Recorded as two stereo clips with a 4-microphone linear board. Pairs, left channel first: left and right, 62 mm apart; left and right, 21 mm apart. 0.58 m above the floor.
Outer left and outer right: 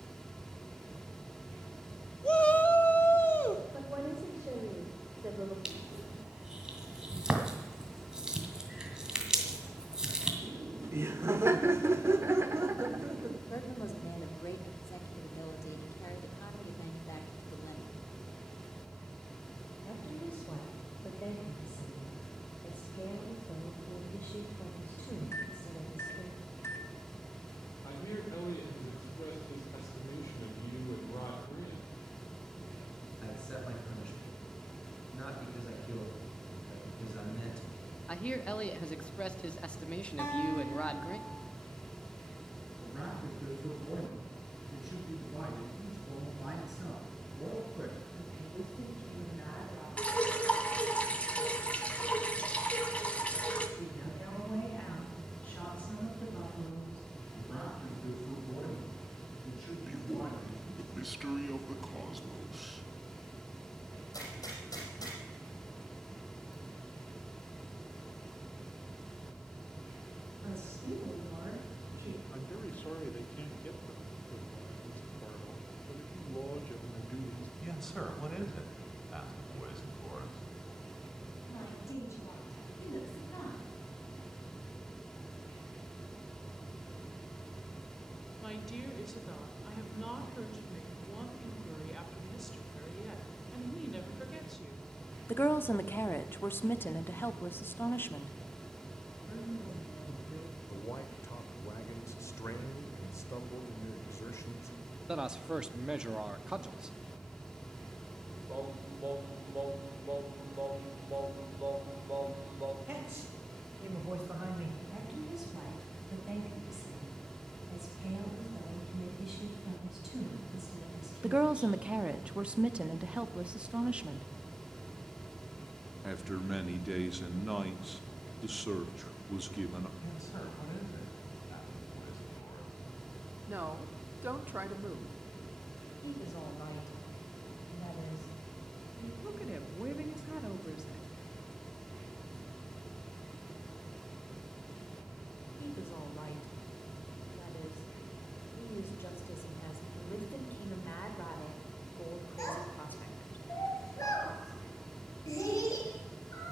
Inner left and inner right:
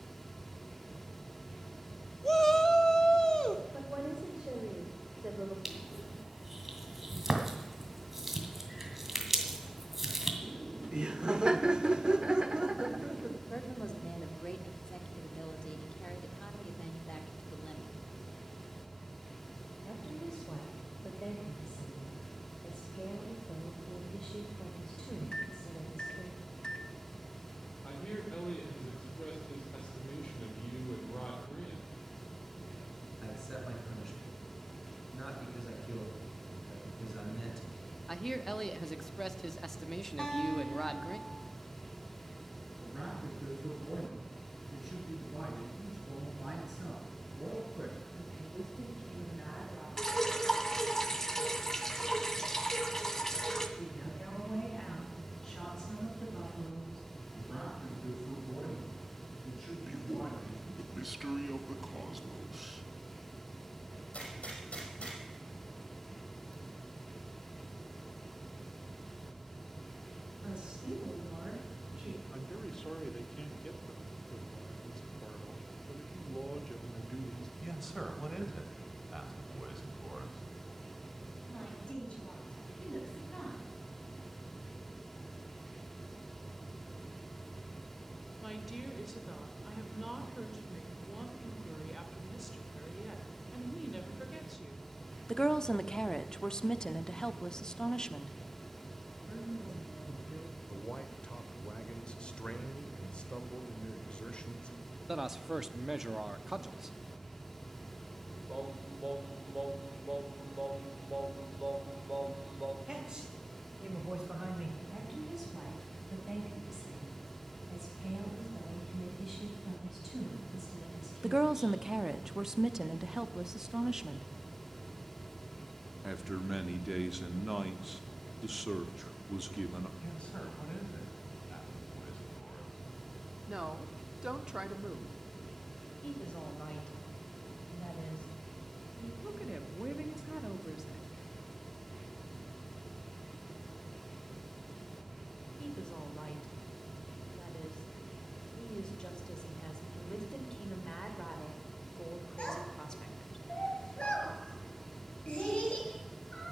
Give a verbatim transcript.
Woo! But what does it show you? Said little Susie. Bertram was a man of great executive ability and carried the economy of manufacture to the limit. After his wife, the vacancy, a scale of gold was issued from his tomb instead of his tomb. I hear Elliot has expressed his estimation of you and Rod Green. I accept my punishment, not because I killed him, but because I meant to. I hear Elliot has expressed his estimation of you and Rod Green. Rod refers to oil. It should be divided, each bone by itself. Oil quick. We dug our way out, shot some of the buffaloes. Rod refers to oil. It should be divided. The mystery of the cosmos. I'm very sorry they can't get them, Mister Barlow, but if you lodge it on duties. Yes, sir. What is it? Ask the boys and girls. My dear, he looks nice. My dear Isabel, I have not heard you make one inquiry after Mister Perry yet, and he never forgets you. The girls in the carriage were smitten into helpless astonishment. Let us first measure our cudgels. Hence, came a voice behind me. After his wife, the vacancy, as pale as though he had issued from his tomb instead of his tomb. The girls in the carriage were smitten into helpless astonishment. After many days and nights, the search was given up. Yes, sir. What is it? No. Don't try to move. He was all right. That is. Look at him, waving his hat over his head. He was all right. That is. He is just as he has lived and became a mad rabbit, gold crazy prospector.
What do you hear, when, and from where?
2.2 s a shout: 15° left (ahead or behind), 0.9 m; by 3.6 s 35° left (ahead or behind), 1.6 m
3.7 s a woman speaking: 20° right (ahead or behind), 2.5 m
5.7 s crushing: 10° right (ahead or behind), 2.5 m
10.4 s laughter: 45° right (ahead or behind), 1.3 m
13.5 s a woman speaking: 50° left (ahead or behind), 1.8 m
19.9 s a woman speaking: 30° left (ahead or behind), 2 m
25.3 s a microwave: 45° left (ahead or behind), 0.8 m
27.8 s a man speaking: 55° left (ahead or behind), 2 m
33.2 s a man speaking: 15° left (ahead or behind), 5 m
38.1 s a man speaking: 20° left (ahead or behind), 1.0 m
40.2 s a guitar: 35° left (ahead or behind), 3.5 m
42.8 s a man speaking: 5° right (ahead or behind), 8.5 m
48.3 s a woman speaking: 20° left (ahead or behind), 6.5 m
50.0 s dripping: 20° left (ahead or behind), 1.5 m
53.8 s a woman speaking: 20° left (ahead or behind), 7.5 m
57.3 s a man speaking: 10° left (ahead or behind), 9 m
59.9 s a man speaking: centre (ahead or behind), 1.2 m
64.1 s a gunshot: 75° left (ahead or behind), 5 m
70.4 s a woman speaking: 40° right (ahead or behind), 5.5 m
72.3 s a man speaking: 25° left (ahead or behind), 1.5 m
77.6 s a man speaking: 5° left (ahead or behind), 2.5 m
81.5 s a woman speaking: 50° left (ahead or behind), 4.5 m
88.4 s a woman speaking: 5° left (ahead or behind), 1.7 m
95.3 s a woman speaking: 35° left (ahead or behind), 0.9 m
99.3 s a woman speaking: 25° left (ahead or behind), 9 m
100.7 s a man speaking: 55° left (ahead or behind), 1.6 m
105.1 s a man speaking: 10° right (ahead or behind), 0.7 m
108.5 s singing: 25° right (ahead or behind), 1.5 m
112.8 s a man speaking: 20° right (ahead or behind), 2.5 m
114.9 s a woman speaking: 5° right (ahead or behind), 4.5 m
121.2 s a woman speaking: 20° right (ahead or behind), 0.6 m
126.0 s a man speaking: centre (ahead or behind), 1.0 m
130.0 s a man speaking: 65° left (ahead or behind), 3 m
133.5 s a woman speaking: 30° right (ahead or behind), 0.9 m
136.0 s a woman speaking: 65° left (ahead or behind), 3.5 m
139.2 s a woman speaking: 10° right (ahead or behind), 1.2 m
145.6 s a woman speaking: 40° left (ahead or behind), 2 m
149.9 s a woman speaking: 30° left (ahead or behind), 2.5 m
152.4 s a child speaking: 65° left (ahead or behind), 6 m